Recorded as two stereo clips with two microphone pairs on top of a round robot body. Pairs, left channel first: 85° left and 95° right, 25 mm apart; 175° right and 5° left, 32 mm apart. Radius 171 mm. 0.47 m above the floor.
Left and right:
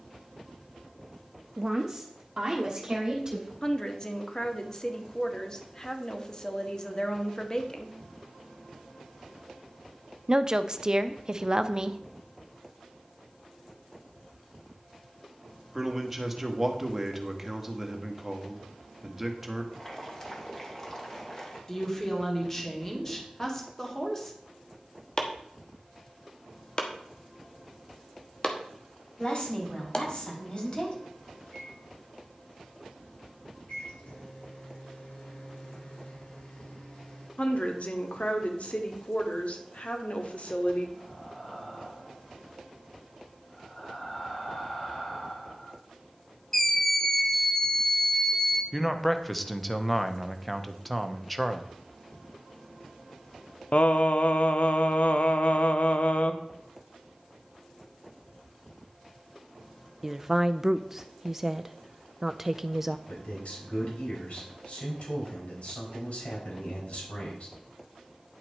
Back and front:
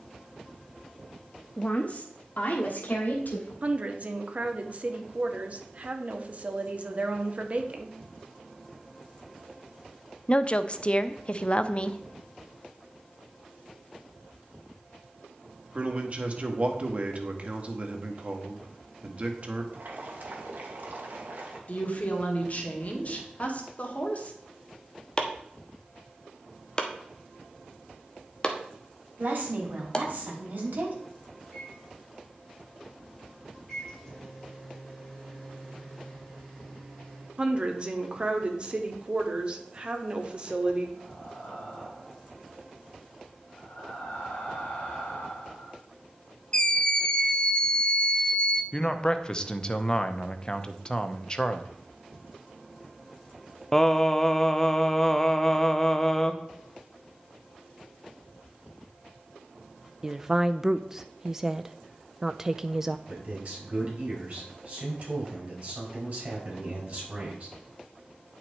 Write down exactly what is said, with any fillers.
Once, I was carried to hundreds in crowded city quarters have no facilities of their own for baking. No jokes, dear, if you love me. Colonel Winchester walked away to a council that had been called, and Dick turned. Do you feel any change? Asked the horse. Bless me, Will, that's sudden, isn't it? Hundreds in crowded city quarters have no facility. Do not breakfast until nine on account of Tom and Charlie. Uh... These are fine brutes, he said, not taking his eye. But Dick's good ears soon told him that something was happening at the springs.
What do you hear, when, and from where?
1.6 s a woman speaking: 170° right, 1.2 m; by 3.5 s 165° right, 2.5 m
3.6 s a woman speaking: 25° left, 1.6 m
10.3 s a woman speaking: 135° right, 0.8 m
15.8 s a man speaking: 20° right, 1.9 m
19.7 s boiling: 10° left, 2.5 m
21.7 s a woman speaking: 155° left, 2.5 m
25.2 s chopping: 130° left, 1.7 m
29.2 s a woman speaking: 30° left, 3 m
31.5 s a microwave: 105° left, 5 m
37.4 s a woman speaking: 60° left, 1.8 m
41.0 s breathing: 155° left, 3 m
46.5 s a scream: 150° left, 1.6 m
48.7 s a man speaking: 170° left, 1.0 m
53.7 s singing: 110° left, 0.7 m
60.0 s a woman speaking: 40° right, 0.7 m
63.1 s a man speaking: 50° left, 5.5 m